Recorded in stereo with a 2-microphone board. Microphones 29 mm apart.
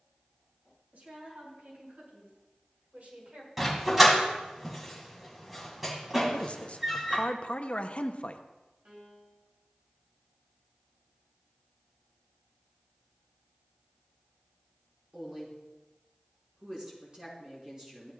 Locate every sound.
0.9 s a woman speaking: 85° right, 4.5 m; by 3.5 s 70° right (ahead or behind), 5 m
3.6 s a dog barking: 5° right (ahead or behind), 2.5 m
6.3 s a man speaking: 40° left (ahead or behind), 0.7 m
8.8 s a piano: 55° right (ahead or behind), 3.5 m
15.1 s a woman speaking: 25° right (ahead or behind), 5 m